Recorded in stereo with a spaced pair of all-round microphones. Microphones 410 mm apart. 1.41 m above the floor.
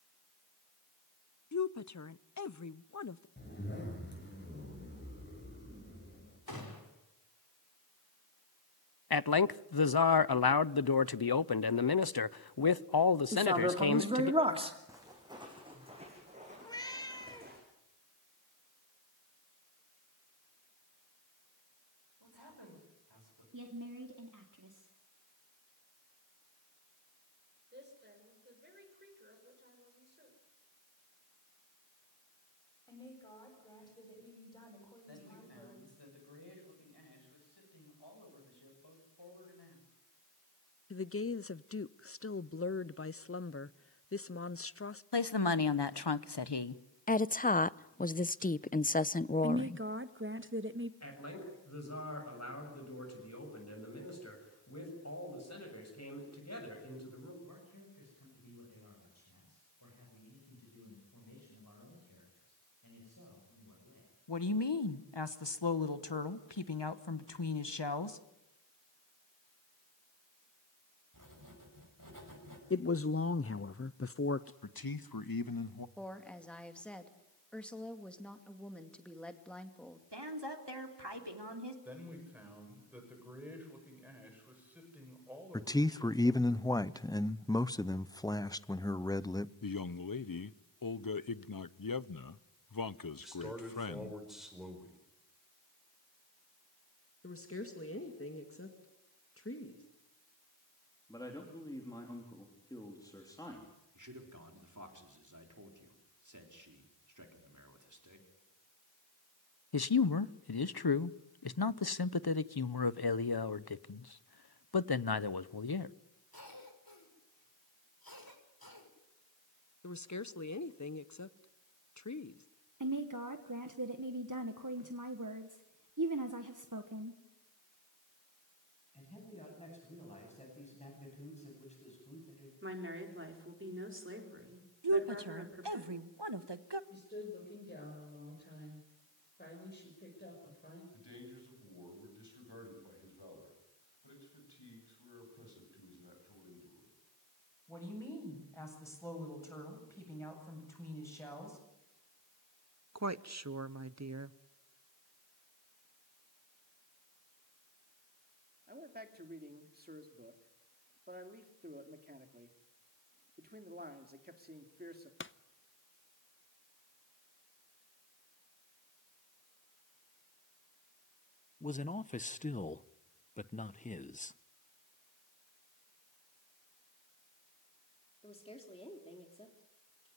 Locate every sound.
1.5 s a woman speaking: 45° left (ahead or behind), 0.5 m
3.4 s a zipper: 25° left (ahead or behind), 8 m
6.5 s a gunshot: 60° left (ahead or behind), 5 m
9.1 s a man speaking: 60° left (ahead or behind), 0.7 m
13.3 s a man speaking: 15° right (ahead or behind), 2.5 m
14.9 s footsteps: 10° right (ahead or behind), 5.5 m; by 17.6 s 20° right (ahead or behind), 6 m
16.6 s a cat meowing: 10° left (ahead or behind), 1.8 m
22.2 s a man speaking: 85° right, 5.5 m
23.5 s a woman speaking: 45° right (ahead or behind), 2.5 m
27.7 s a woman speaking: 25° right (ahead or behind), 6 m
32.9 s a woman speaking: 10° left (ahead or behind), 10 m
35.1 s a man speaking: 80° left, 8.5 m
40.9 s a woman speaking: 35° left (ahead or behind), 0.6 m
45.1 s a woman speaking: 75° left (ahead or behind), 1.0 m
47.1 s a woman speaking: 20° left (ahead or behind), 0.5 m
49.4 s a woman speaking: 30° right (ahead or behind), 1.1 m
51.0 s a man speaking: 40° left (ahead or behind), 7 m
57.4 s a man speaking: 55° left (ahead or behind), 6 m
64.3 s a woman speaking: 85° left, 1.3 m
71.1 s writing: 50° right (ahead or behind), 6 m
72.7 s a man speaking: 35° left (ahead or behind), 0.6 m
74.6 s a man speaking: 60° left (ahead or behind), 1.1 m
76.0 s a woman speaking: 5° left (ahead or behind), 2.5 m
80.1 s a woman speaking: 75° right (ahead or behind), 3 m
81.8 s a man speaking: 5° right (ahead or behind), 7.5 m
85.5 s a man speaking: 10° left (ahead or behind), 0.7 m
89.6 s a man speaking: 55° left (ahead or behind), 0.7 m
93.2 s a man speaking: centre (ahead or behind), 5 m
97.2 s a woman speaking: 30° left (ahead or behind), 2.5 m
101.1 s a man speaking: 10° left (ahead or behind), 3.5 m
104.0 s a man speaking: 45° right (ahead or behind), 4 m
109.7 s a man speaking: 65° left (ahead or behind), 0.8 m
116.3 s a cough: 60° left (ahead or behind), 6 m
119.8 s a woman speaking: 45° left (ahead or behind), 0.9 m
122.8 s a woman speaking: 50° right (ahead or behind), 1.4 m
128.9 s a man speaking: 15° left (ahead or behind), 9.5 m
132.6 s a woman speaking: 30° right (ahead or behind), 4.5 m
134.8 s a woman speaking: 80° right, 1.2 m
136.9 s a woman speaking: 25° left (ahead or behind), 6.5 m
140.9 s a man speaking: 80° left, 8.5 m
147.7 s a woman speaking: 5° left (ahead or behind), 8.5 m
152.9 s a woman speaking: 40° right (ahead or behind), 0.7 m
158.7 s a man speaking: 20° right (ahead or behind), 2.5 m
165.2 s a pop: 30° left (ahead or behind), 0.5 m
171.6 s a man speaking: 20° left (ahead or behind), 0.6 m
178.2 s a woman speaking: 15° left (ahead or behind), 3 m